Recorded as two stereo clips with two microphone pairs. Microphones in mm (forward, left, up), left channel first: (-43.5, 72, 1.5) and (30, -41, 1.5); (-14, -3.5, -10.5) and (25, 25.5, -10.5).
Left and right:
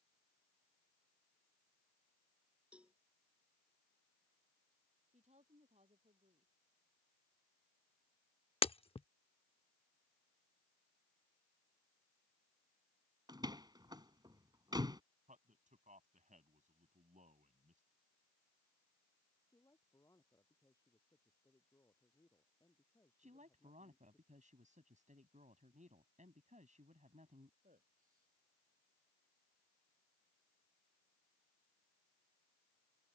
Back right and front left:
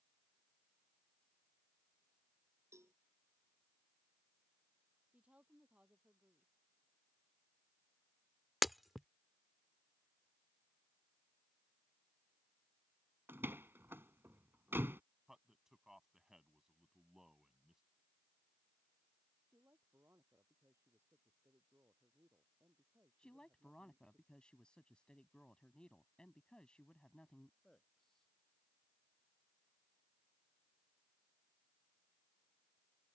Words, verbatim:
She tells him the cause of her grief. Cut that took off the head was a little low and missed. She liked Veronica because she was such a steady girl at her needle, and because she, she liked Veronica nothing... because she was such a steady girl at her needle, and because she would have nothing else.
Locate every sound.
2.7 s a cowbell: 25° left
5.1 s a woman speaking: 25° right
8.6 s breaking glass: 125° left
13.3 s a door slam: straight ahead
15.3 s a man speaking: 40° right
19.5 s a woman speaking: 60° left
23.2 s a woman speaking: 75° right
27.6 s a man speaking: 60° right